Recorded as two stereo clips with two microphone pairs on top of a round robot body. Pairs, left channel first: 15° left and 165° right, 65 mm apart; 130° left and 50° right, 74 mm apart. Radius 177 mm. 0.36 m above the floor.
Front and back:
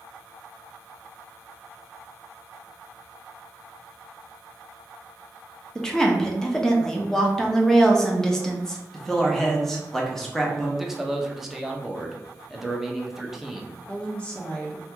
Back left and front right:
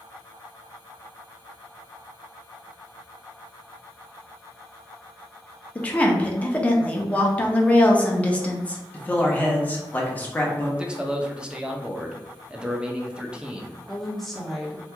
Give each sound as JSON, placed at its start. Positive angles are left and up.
{"t": 5.8, "sound": "a woman speaking", "azimuth_deg": 65, "distance_m": 0.8}
{"t": 8.9, "sound": "a man speaking", "azimuth_deg": 75, "distance_m": 1.0}
{"t": 10.8, "sound": "a man speaking", "azimuth_deg": -70, "distance_m": 0.8}
{"t": 13.9, "sound": "a woman speaking", "azimuth_deg": 30, "distance_m": 1.2}